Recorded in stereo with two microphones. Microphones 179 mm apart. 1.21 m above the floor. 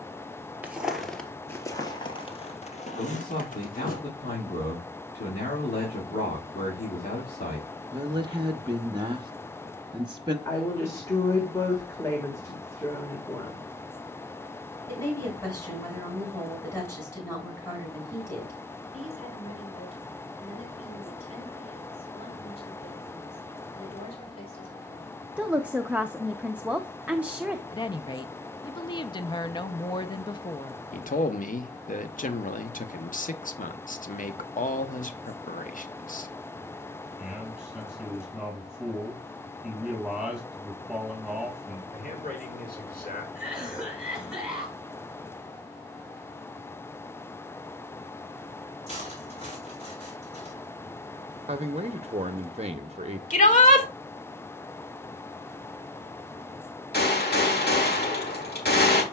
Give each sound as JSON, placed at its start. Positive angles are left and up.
{"t": 0.6, "sound": "footsteps", "side_deg": -10, "distance_m": 1.2}
{"t": 3.0, "sound": "a man speaking", "side_deg": 50, "distance_m": 1.9}
{"t": 7.9, "sound": "a woman speaking", "side_deg": -25, "distance_m": 0.7}
{"t": 10.4, "sound": "a woman speaking", "side_deg": 20, "distance_m": 1.5}
{"t": 14.9, "sound": "a woman speaking", "side_deg": 15, "distance_m": 5.5}
{"t": 18.9, "sound": "a woman speaking", "side_deg": 35, "distance_m": 5.5}
{"t": 25.4, "sound": "a woman speaking", "side_deg": -10, "distance_m": 0.5}
{"t": 27.7, "sound": "a woman speaking", "side_deg": 25, "distance_m": 0.6}
{"t": 30.9, "sound": "a man speaking", "side_deg": 50, "distance_m": 0.8}
{"t": 37.2, "sound": "a man speaking", "side_deg": 0, "distance_m": 5.5}
{"t": 41.9, "sound": "a man speaking", "side_deg": 55, "distance_m": 4.0}
{"t": 43.4, "sound": "a cough", "side_deg": -5, "distance_m": 3.5}
{"t": 48.9, "sound": "cutlery clinking", "side_deg": 35, "distance_m": 5.5}
{"t": 51.5, "sound": "a man speaking", "side_deg": -35, "distance_m": 0.6}
{"t": 53.3, "sound": "a shout", "side_deg": 45, "distance_m": 1.7}
{"t": 56.9, "sound": "a gunshot", "side_deg": 65, "distance_m": 2.0}